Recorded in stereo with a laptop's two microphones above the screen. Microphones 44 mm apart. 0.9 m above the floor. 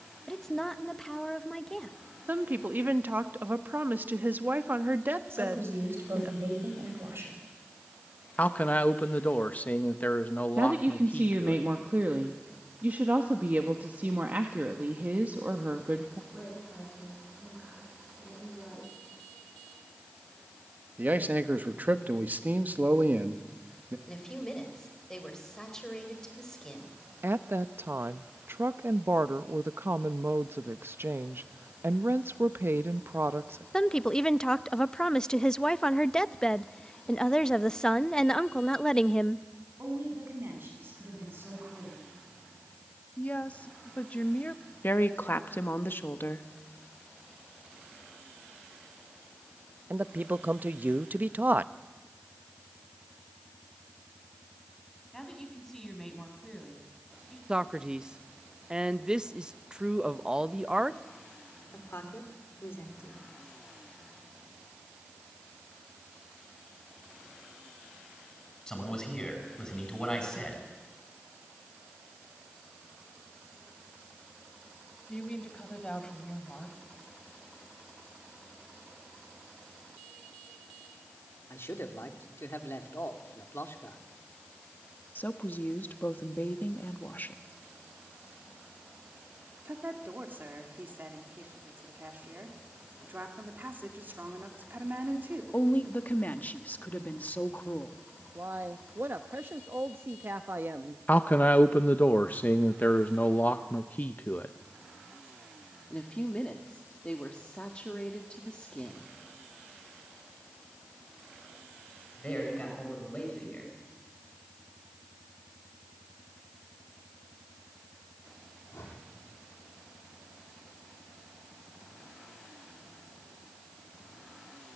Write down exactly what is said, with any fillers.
But it's not in the power of my gift. Some people even talked of a promise to his wife on her deathbed. How can I open the door, seeing that there is no lock? Now that you can see your mate more clearly, you should also be able to see more accurately his or her good point. The ice anchors were tripped and we steamed slowly in. In a few minutes, they were saturated to the skin. At that time, truck and barter were the common modes of exchange, and rents were paid in products. Some people even talked of a promise to his wife on her deathbed, and others of the son and the uncle not letting him. Only the connections could have been so clear. Yes, but your mere... Jerry clapped him on the shoulder. And the people come to you to be taught. Now that you can see your mate more clearly. Socrates, and this is true of all the art? The pocket was empty. Someone was here, listening to what I said. Do you mean to cut it out from your heart? I should have liked to have left off the flashback. Soap was used both in bathing and washing. Cut that door, sir, he said in his to the cashier. The draft from the passage is strong enough to cut a man in two. Only the Comanches could have been so cruel. Why, what a precious old sea calf I am. How can I open the door, seeing that there is no lock nor key to it? In a few minutes, they were saturated to the skin. There, you got hold of the lay figure.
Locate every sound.
0.3 s a woman speaking: 5° left (ahead or behind), 1.3 m
2.3 s a woman speaking: 50° right (ahead or behind), 1.0 m
5.3 s a woman speaking: 75° right (ahead or behind), 6 m
8.4 s a man speaking: 40° left (ahead or behind), 1.2 m
10.6 s a woman speaking: 40° right (ahead or behind), 1.7 m
16.3 s a woman speaking: 15° right (ahead or behind), 10 m
21.0 s a man speaking: 40° right (ahead or behind), 1.6 m
24.1 s a woman speaking: 10° left (ahead or behind), 3.5 m
27.2 s a woman speaking: 65° right (ahead or behind), 0.6 m
33.7 s a woman speaking: 20° left (ahead or behind), 0.6 m
39.8 s a woman speaking: 65° right (ahead or behind), 7 m
43.2 s a woman speaking: 30° left (ahead or behind), 0.7 m
44.8 s a woman speaking: 55° left (ahead or behind), 1.4 m
49.9 s a man speaking: 45° right (ahead or behind), 0.7 m
55.1 s a woman speaking: 10° left (ahead or behind), 6.5 m
57.5 s a man speaking: 20° right (ahead or behind), 0.8 m
61.7 s a woman speaking: 65° left (ahead or behind), 3.5 m
68.7 s a man speaking: 20° left (ahead or behind), 8 m
75.1 s a woman speaking: 20° left (ahead or behind), 4 m
81.5 s a man speaking: 70° left (ahead or behind), 2.5 m
85.2 s a woman speaking: 50° left (ahead or behind), 1.4 m
89.7 s a woman speaking: 50° right (ahead or behind), 2.5 m
95.5 s a woman speaking: 40° left (ahead or behind), 1.1 m
98.3 s a man speaking: 60° right (ahead or behind), 0.9 m
101.1 s a man speaking: 40° left (ahead or behind), 0.8 m
105.9 s a woman speaking: 30° left (ahead or behind), 1.8 m
112.2 s a man speaking: 25° left (ahead or behind), 5.5 m
118.7 s a whoosh: 80° left, 8.5 m